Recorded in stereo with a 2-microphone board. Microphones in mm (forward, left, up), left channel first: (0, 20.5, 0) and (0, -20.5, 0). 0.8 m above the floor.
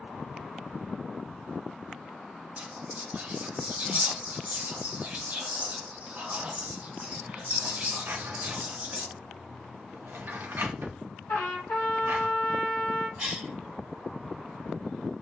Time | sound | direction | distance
2.6 | whispering | 45° right (ahead or behind) | 1.1 m
8.1 | a drawer | 55° right (ahead or behind) | 0.5 m
11.3 | a trumpet | 70° left (ahead or behind) | 1.3 m
13.2 | a cough | 25° right (ahead or behind) | 1.0 m